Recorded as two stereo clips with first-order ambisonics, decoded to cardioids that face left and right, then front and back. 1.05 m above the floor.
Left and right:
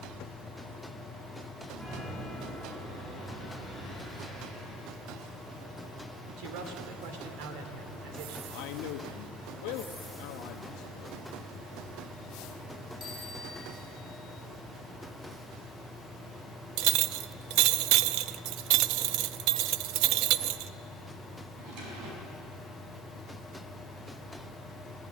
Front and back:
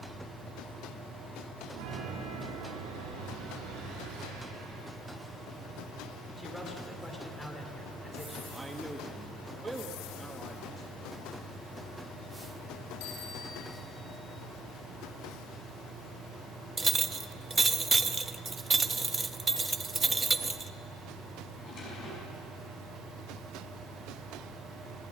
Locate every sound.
1.7 s a chime: 170° right, 7 m
6.4 s a man speaking: 85° right, 3 m
8.5 s a man speaking: 95° left, 1.1 m
13.0 s a bicycle bell: 10° left, 7.5 m
16.8 s a clink: 100° right, 0.5 m
21.6 s a drawer: 60° right, 5.5 m